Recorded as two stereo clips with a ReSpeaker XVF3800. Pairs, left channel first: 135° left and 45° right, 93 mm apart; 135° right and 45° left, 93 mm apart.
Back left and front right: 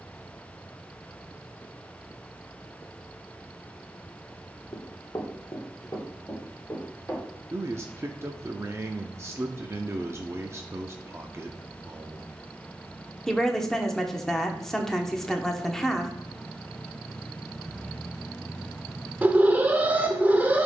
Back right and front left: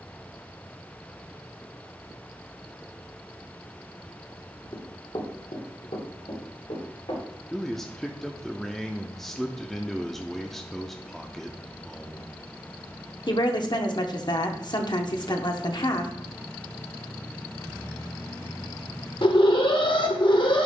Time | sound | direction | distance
4.7 | running footsteps | 175° right | 1.6 m
7.5 | a man speaking | 55° right | 0.6 m
13.3 | a woman speaking | 140° right | 0.9 m
19.2 | an alarm | 115° right | 0.9 m